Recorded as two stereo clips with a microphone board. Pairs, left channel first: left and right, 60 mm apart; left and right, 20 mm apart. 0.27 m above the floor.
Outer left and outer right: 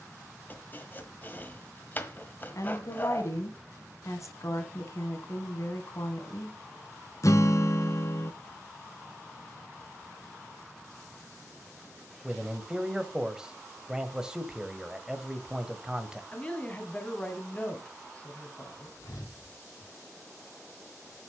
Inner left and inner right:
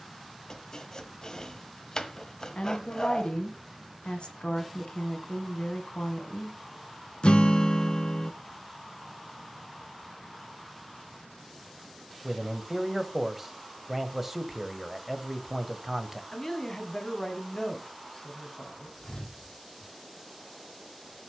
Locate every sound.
0.5 s chopping: 30° left (ahead or behind), 1.2 m
2.5 s a woman speaking: 55° left (ahead or behind), 1.8 m
7.2 s a guitar: 60° left (ahead or behind), 0.8 m
12.2 s a man speaking: 10° right (ahead or behind), 1.2 m
16.3 s a woman speaking: 20° left (ahead or behind), 2 m
19.0 s a thud: 65° left (ahead or behind), 3 m